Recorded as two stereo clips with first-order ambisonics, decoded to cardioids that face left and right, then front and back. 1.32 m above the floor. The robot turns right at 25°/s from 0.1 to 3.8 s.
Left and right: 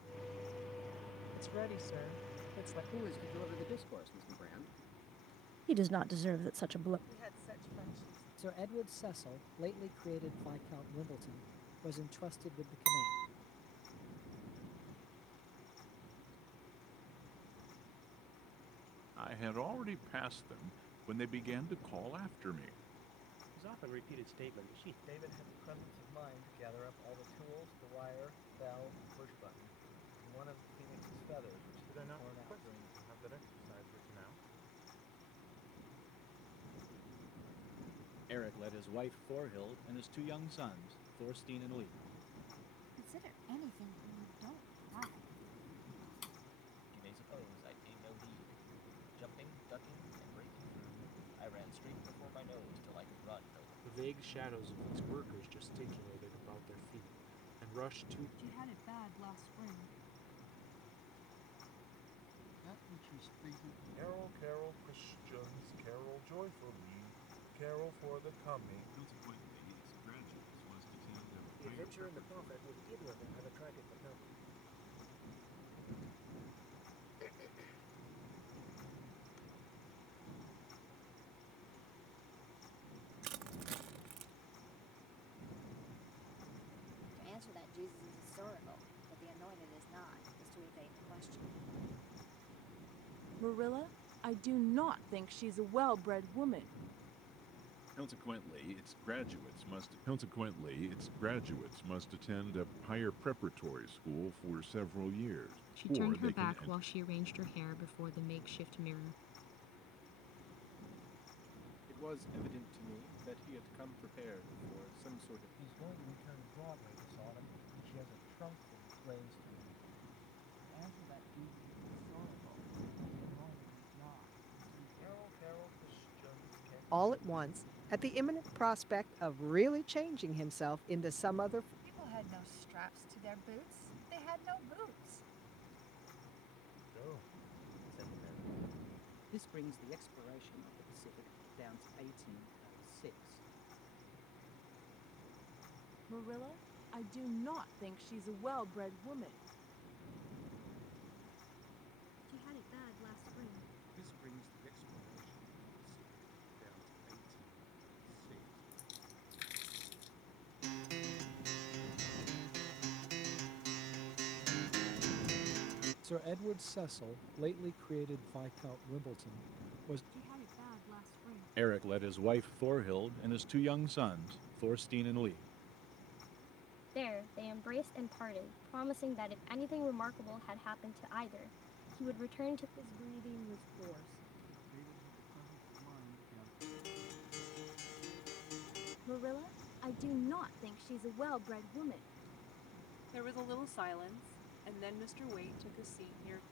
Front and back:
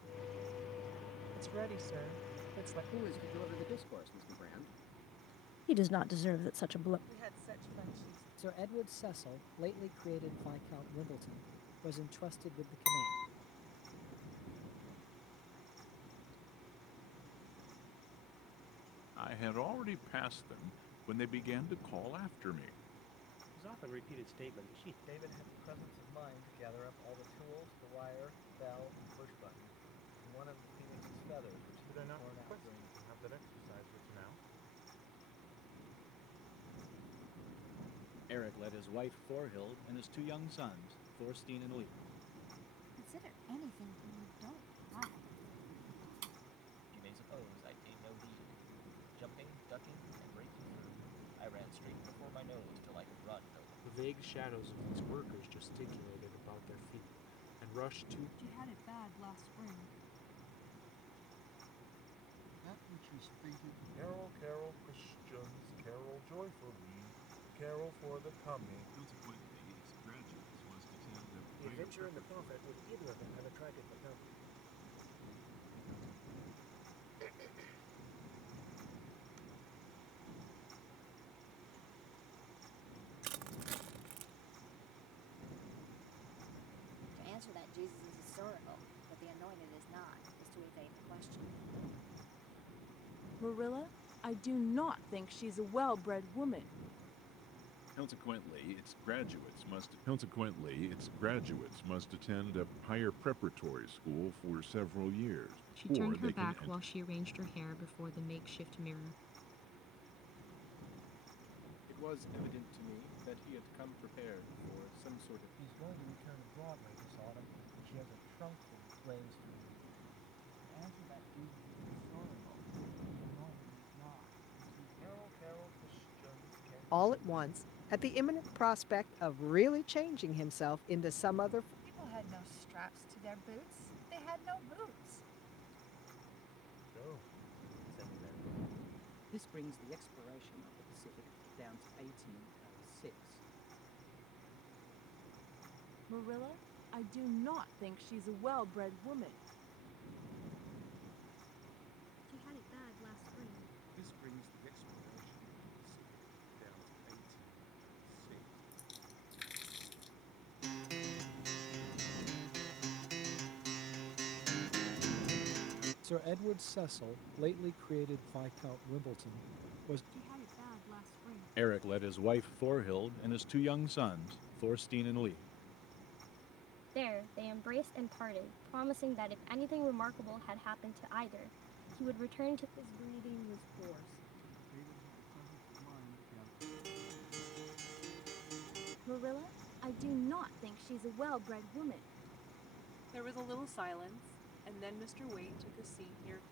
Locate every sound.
1.3 s a woman speaking: 105° left; by 2.8 s 145° left
2.9 s a man speaking: 15° left; by 4.7 s 40° left
5.7 s a woman speaking: 30° right
7.1 s a woman speaking: 160° left
8.4 s a man speaking: 30° left
12.9 s a clink: 60° right
19.2 s a man speaking: 20° right
23.6 s a man speaking: 95° right
25.1 s a man speaking: 45° left
31.9 s a man speaking: 165° right
38.3 s a man speaking: 40° left
43.0 s a woman speaking: 105° right
44.9 s a pop: 155° left
46.9 s a man speaking: 140° left
53.9 s a man speaking: 30° right
58.4 s a woman speaking: 60° left
62.6 s a man speaking: 145° left
64.0 s a man speaking: 105° right
69.0 s a man speaking: 100° left
71.6 s a man speaking: 165° right
77.2 s throat clearing: 140° left
83.2 s crushing: 140° right
87.2 s a woman speaking: straight behind
93.4 s a woman speaking: 75° right
98.0 s a man speaking: 5° left
100.1 s a man speaking: 155° right
105.8 s a woman speaking: 80° left
111.9 s a man speaking: 5° left
115.6 s a man speaking: 140° left
120.6 s a woman speaking: 125° right
125.0 s a man speaking: 95° left
126.9 s a woman speaking: 15° right
131.8 s a woman speaking: 110° right
136.9 s a man speaking: 65° left
139.3 s a man speaking: 85° left
146.1 s a woman speaking: straight behind
152.3 s a woman speaking: 85° left
154.0 s a man speaking: 165° right
158.7 s a splash: 75° left
160.6 s a guitar: 120° right
166.0 s a man speaking: 160° right
170.1 s a woman speaking: 130° right
171.6 s a man speaking: 45° right
176.9 s a woman speaking: 155° left
182.8 s a woman speaking: 20° right
184.7 s a man speaking: 135° right
186.6 s a guitar: 125° left
189.1 s a woman speaking: 130° left
193.1 s a woman speaking: 90° left